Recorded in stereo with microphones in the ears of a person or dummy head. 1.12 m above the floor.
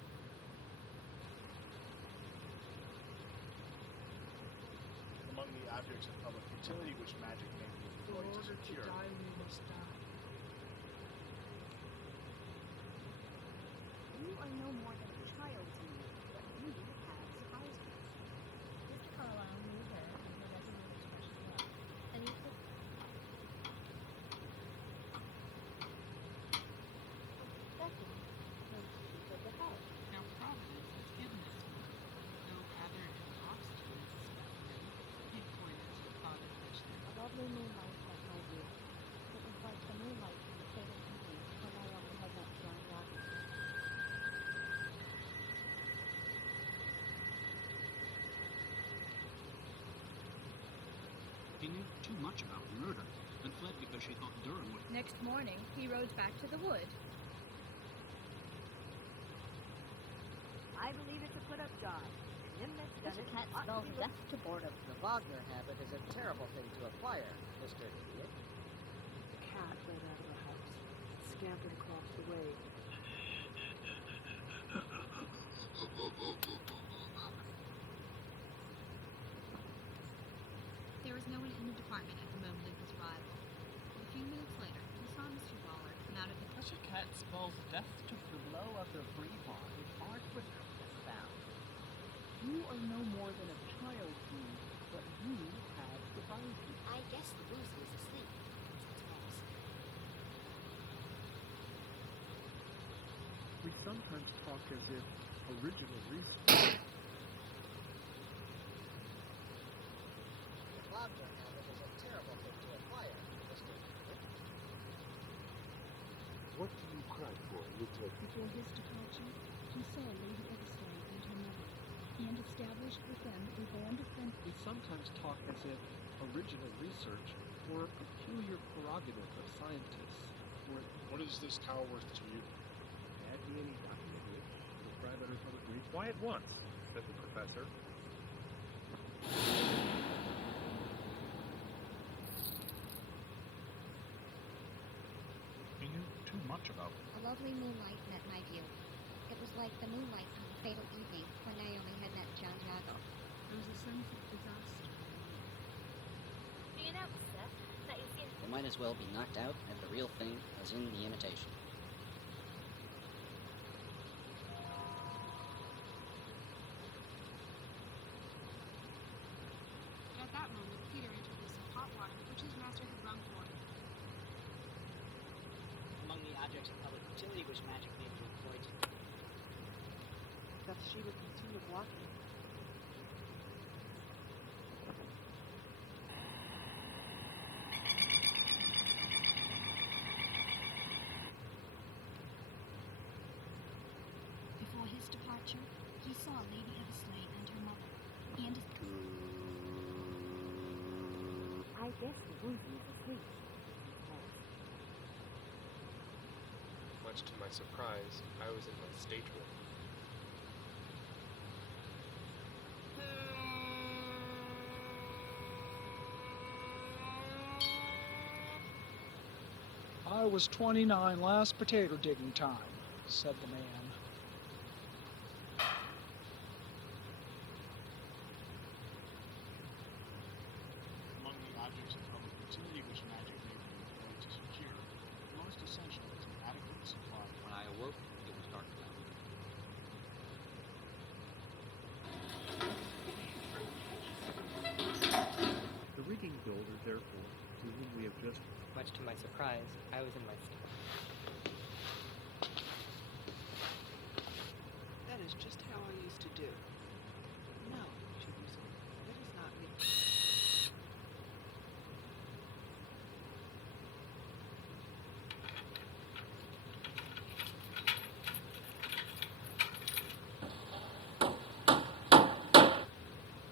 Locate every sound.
5.3 s a man speaking: 25° left (ahead or behind)
7.9 s a woman speaking: 85° left
14.1 s a woman speaking: 20° right (ahead or behind)
18.9 s a woman speaking: 75° left (ahead or behind)
21.6 s tapping: 60° left (ahead or behind)
27.4 s a woman speaking: 65° left (ahead or behind)
30.1 s a woman speaking: 75° left (ahead or behind)
37.0 s a woman speaking: 10° left (ahead or behind)
43.2 s a flute: 15° left (ahead or behind)
45.0 s a flute: 30° right (ahead or behind)
51.6 s a man speaking: 20° left (ahead or behind)
54.9 s a woman speaking: 55° right (ahead or behind)
60.8 s a woman speaking: 5° right (ahead or behind)
63.0 s a woman speaking: 15° left (ahead or behind)
64.9 s a man speaking: 30° right (ahead or behind)
69.3 s a woman speaking: 55° left (ahead or behind)
72.9 s laughter: 10° left (ahead or behind)
76.4 s crumpling: 80° left
81.0 s a woman speaking: 20° left (ahead or behind)
86.6 s a woman speaking: 30° left (ahead or behind)
88.3 s a man speaking: 5° left (ahead or behind)
92.3 s a woman speaking: centre (ahead or behind)
96.9 s a woman speaking: 60° left (ahead or behind)
103.6 s a man speaking: 5° right (ahead or behind)
106.5 s a gunshot: 45° right (ahead or behind)
110.8 s a man speaking: 20° right (ahead or behind)
116.5 s a man speaking: 20° left (ahead or behind)
118.2 s a woman speaking: 55° left (ahead or behind)
124.4 s a man speaking: 30° left (ahead or behind)
131.1 s a man speaking: 45° left (ahead or behind)
133.2 s a man speaking: 50° right (ahead or behind)
135.9 s a man speaking: 15° right (ahead or behind)
139.2 s a whoosh: 30° left (ahead or behind)
142.2 s a dropped coin: 5° left (ahead or behind)
145.8 s a man speaking: centre (ahead or behind)
147.1 s a woman speaking: 45° right (ahead or behind)
153.5 s a woman speaking: 85° left
156.8 s a woman speaking: centre (ahead or behind)
158.4 s a man speaking: 35° left (ahead or behind)
164.5 s a chime: 50° left (ahead or behind)
170.1 s a woman speaking: 25° left (ahead or behind)
176.0 s a man speaking: 50° left (ahead or behind)
178.8 s hammering: 5° left (ahead or behind)
180.7 s a woman speaking: 15° left (ahead or behind)
186.1 s a bird: 5° right (ahead or behind)
194.6 s a woman speaking: 70° left (ahead or behind)
198.8 s singing: 25° right (ahead or behind)
201.7 s a woman speaking: 5° right (ahead or behind)
207.0 s a man speaking: 25° left (ahead or behind)
212.9 s a shout: 5° left (ahead or behind)
217.6 s a bell: 50° left (ahead or behind)
220.1 s a woman speaking: 50° left (ahead or behind)
225.6 s a clap: 35° left (ahead or behind)
231.2 s a man speaking: 50° left (ahead or behind)
237.4 s a man speaking: 10° right (ahead or behind)
242.0 s a sliding door: 15° left (ahead or behind)
246.0 s a man speaking: 55° right (ahead or behind)
248.8 s a man speaking: 35° left (ahead or behind)
250.6 s footsteps: 85° left; by 254.5 s 70° left (ahead or behind)
255.1 s a woman speaking: 60° left (ahead or behind)
259.8 s a drill: 10° left (ahead or behind)
265.3 s keys jangling: 55° left (ahead or behind)
270.4 s hammering: 30° right (ahead or behind)